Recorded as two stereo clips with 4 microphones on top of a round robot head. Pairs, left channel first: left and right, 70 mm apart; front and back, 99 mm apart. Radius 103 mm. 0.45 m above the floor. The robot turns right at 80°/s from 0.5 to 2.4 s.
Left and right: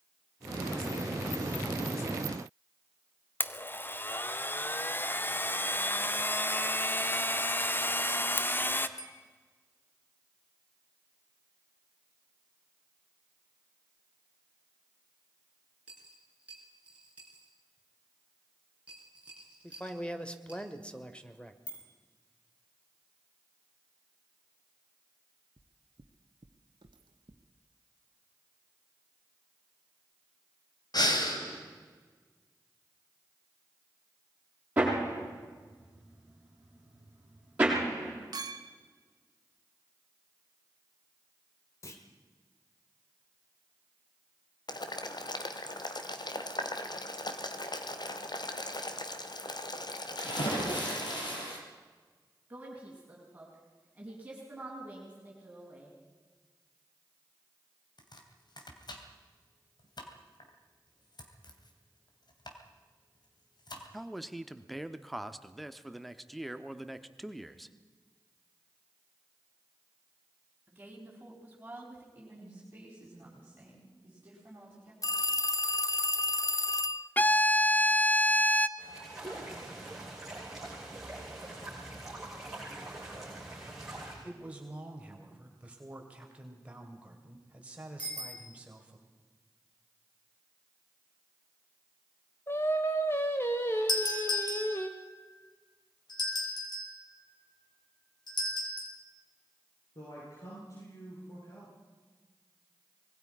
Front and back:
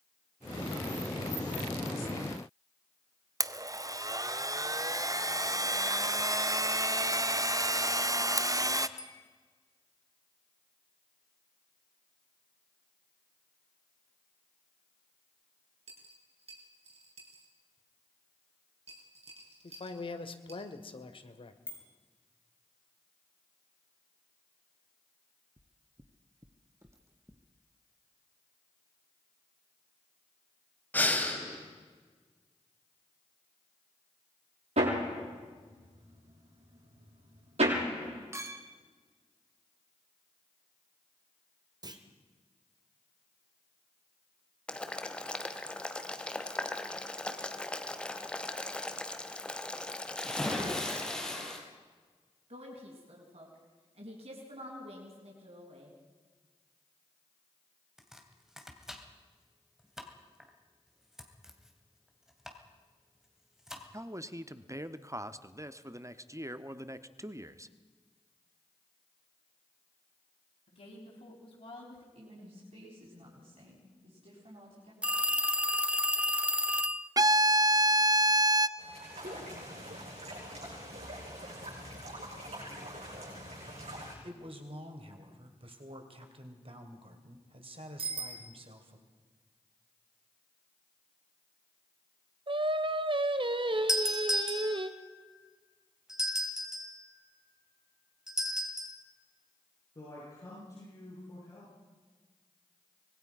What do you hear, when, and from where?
3.4 s a blender: 140° left, 0.8 m
9.0 s a bell: 55° left, 3 m
15.9 s a dropped coin: 165° right, 3 m
19.6 s a man speaking: 15° left, 2 m
21.7 s a bicycle bell: 70° left, 5.5 m
25.6 s footsteps: 135° right, 1.4 m; by 27.5 s 105° right, 1.8 m
30.9 s breathing: 75° left, 3 m
34.8 s hammering: 165° right, 7 m
38.3 s a clink: 115° right, 1.6 m
41.8 s a clunk: 140° left, 2.0 m
44.7 s boiling: 80° left, 1.7 m
50.2 s a splash: 85° left, 4.5 m
52.5 s a woman speaking: 160° right, 4.5 m
58.0 s chopping: 95° left, 2.5 m
63.9 s a man speaking: straight behind, 1.0 m
70.7 s a woman speaking: 15° right, 4 m
72.2 s a woman speaking: 155° right, 5 m
75.0 s a phone ringing: 105° left, 0.9 m
77.2 s a violin: 150° left, 0.6 m
78.8 s a bird: 175° right, 7.5 m
84.2 s a man speaking: 160° right, 3 m
88.0 s a bicycle bell: 160° left, 2.5 m
92.5 s singing: 150° left, 1.3 m
93.9 s a doorbell: 100° left, 5 m
100.0 s a man speaking: 55° left, 8 m